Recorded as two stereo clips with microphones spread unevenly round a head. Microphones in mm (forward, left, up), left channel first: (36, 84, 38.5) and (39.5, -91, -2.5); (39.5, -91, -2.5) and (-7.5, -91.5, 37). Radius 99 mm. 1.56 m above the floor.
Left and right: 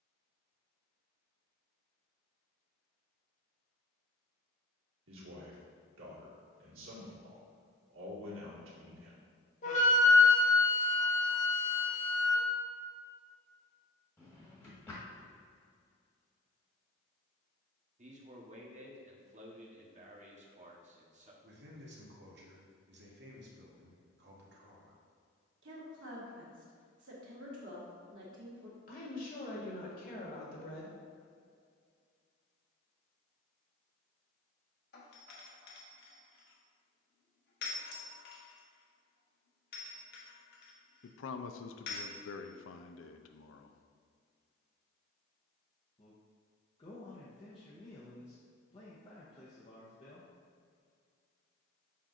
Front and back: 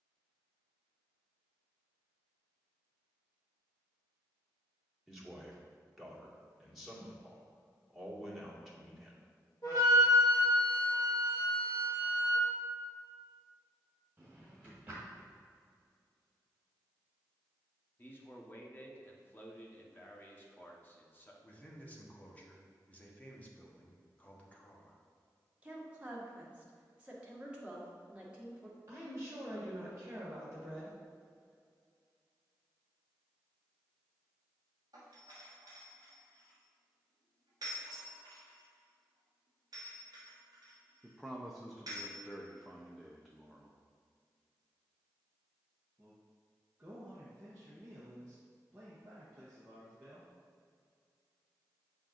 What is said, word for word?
His wife, daughter, and son-in-law all went out to meet him. These were weighted and floated in various parts in some. Within this enclosure is a famous building called the Car. Camp Cloudcrest, September twelfth, nineteen forty. I am sure I do not care about the bread. It promises to be a very fine day tomorrow. Well, go on and finish your meal in this flaming fireplace of ours, Bill.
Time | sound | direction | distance
5.1 | a man speaking | 95° right | 2.0 m
9.6 | a flute | 85° left | 1.0 m
14.2 | a drawer | 160° left | 1.5 m
18.0 | a man speaking | 40° right | 1.3 m
21.4 | a man speaking | 65° right | 1.4 m
25.6 | a woman speaking | 110° right | 1.9 m
28.9 | a woman speaking | 140° left | 1.5 m
34.9 | a doorbell | 135° left | 1.0 m
41.0 | a man speaking | 100° left | 0.5 m
46.0 | a man speaking | 140° left | 0.8 m